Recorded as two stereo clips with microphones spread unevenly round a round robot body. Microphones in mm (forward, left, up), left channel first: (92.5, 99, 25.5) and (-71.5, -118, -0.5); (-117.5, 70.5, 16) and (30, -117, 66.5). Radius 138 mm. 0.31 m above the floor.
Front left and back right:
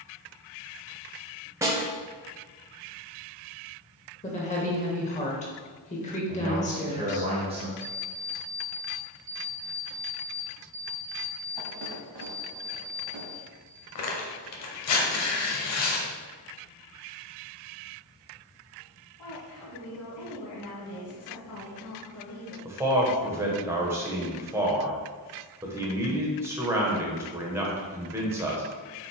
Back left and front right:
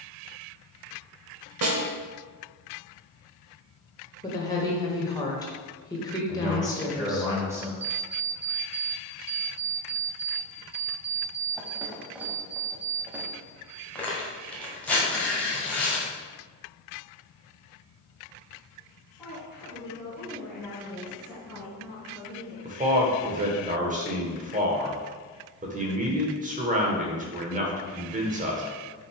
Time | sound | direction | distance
1.6 | a snare drum | 55° right | 1.4 m
4.2 | a woman speaking | 100° left | 1.5 m
6.3 | a man speaking | 145° right | 1.6 m
7.8 | an alarm clock | 140° right | 1.2 m
13.9 | tearing paper | 55° left | 1.4 m
19.2 | a woman speaking | 40° left | 2.5 m
22.6 | a man speaking | 75° right | 1.2 m